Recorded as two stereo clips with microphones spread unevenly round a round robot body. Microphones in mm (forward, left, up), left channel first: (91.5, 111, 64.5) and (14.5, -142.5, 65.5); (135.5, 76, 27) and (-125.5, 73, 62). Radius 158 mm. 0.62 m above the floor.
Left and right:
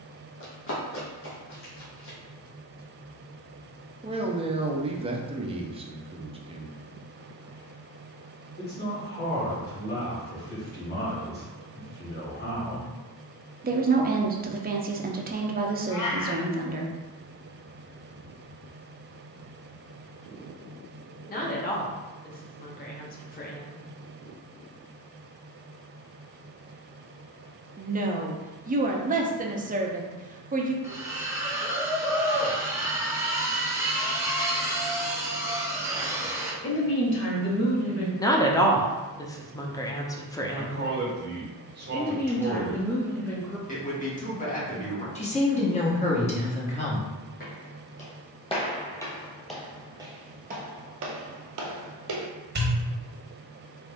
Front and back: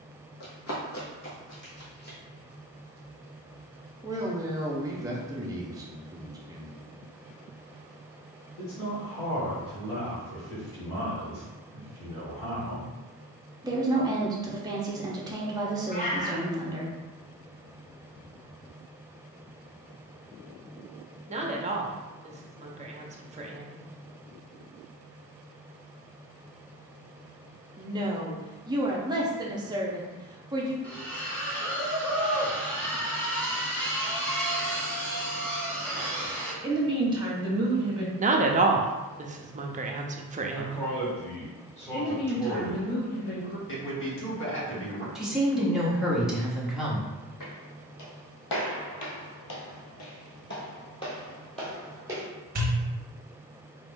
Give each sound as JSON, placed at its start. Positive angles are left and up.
{"t": 0.4, "sound": "running footsteps", "azimuth_deg": 30, "distance_m": 2.0}
{"t": 4.0, "sound": "a man speaking", "azimuth_deg": -105, "distance_m": 0.6}
{"t": 8.6, "sound": "a man speaking", "azimuth_deg": 20, "distance_m": 2.0}
{"t": 13.6, "sound": "a woman speaking", "azimuth_deg": -105, "distance_m": 0.7}
{"t": 15.9, "sound": "a cat meowing", "azimuth_deg": 60, "distance_m": 1.1}
{"t": 21.3, "sound": "a woman speaking", "azimuth_deg": 115, "distance_m": 0.9}
{"t": 27.8, "sound": "a woman speaking", "azimuth_deg": -105, "distance_m": 0.6}
{"t": 30.8, "sound": "a splash", "azimuth_deg": -50, "distance_m": 1.1}
{"t": 36.6, "sound": "a woman speaking", "azimuth_deg": 105, "distance_m": 1.6}
{"t": 38.2, "sound": "a woman speaking", "azimuth_deg": 135, "distance_m": 0.6}
{"t": 40.5, "sound": "a man speaking", "azimuth_deg": -70, "distance_m": 1.5}
{"t": 41.9, "sound": "a woman speaking", "azimuth_deg": -5, "distance_m": 0.7}
{"t": 43.7, "sound": "a man speaking", "azimuth_deg": 15, "distance_m": 1.8}
{"t": 45.1, "sound": "a woman speaking", "azimuth_deg": 75, "distance_m": 0.9}
{"t": 47.4, "sound": "footsteps", "azimuth_deg": 15, "distance_m": 1.7}
{"t": 52.5, "sound": "a pop", "azimuth_deg": -130, "distance_m": 1.0}